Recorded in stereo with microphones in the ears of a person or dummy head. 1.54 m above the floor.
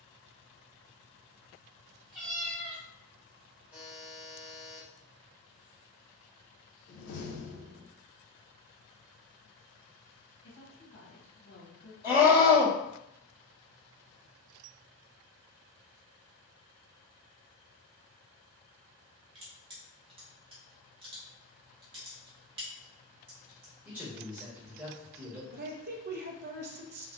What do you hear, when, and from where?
2.1 s a cat meowing: centre (ahead or behind), 1.3 m
3.7 s a buzzer: 5° right (ahead or behind), 1.1 m
6.9 s a door slam: 65° left (ahead or behind), 0.7 m
10.4 s a woman speaking: 70° left (ahead or behind), 1.0 m
12.0 s a scream: 25° left (ahead or behind), 1.2 m
19.4 s crushing: 25° right (ahead or behind), 0.8 m
23.9 s a man speaking: 5° right (ahead or behind), 1.0 m
25.5 s a woman speaking: 50° right (ahead or behind), 0.5 m